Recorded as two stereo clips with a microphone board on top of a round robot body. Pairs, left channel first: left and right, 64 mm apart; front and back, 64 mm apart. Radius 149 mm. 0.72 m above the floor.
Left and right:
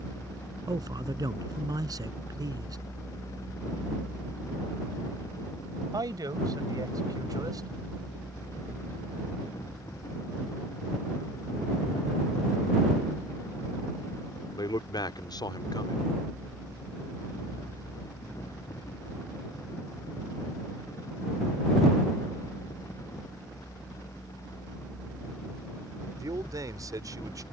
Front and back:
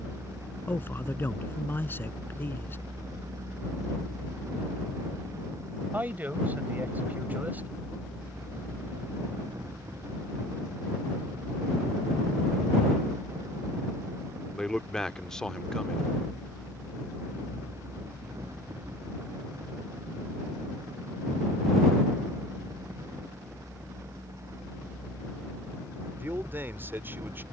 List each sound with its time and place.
0.7 s a man speaking: 60° right
5.9 s a man speaking: 115° right
14.5 s a man speaking: 80° left
26.2 s a man speaking: 120° right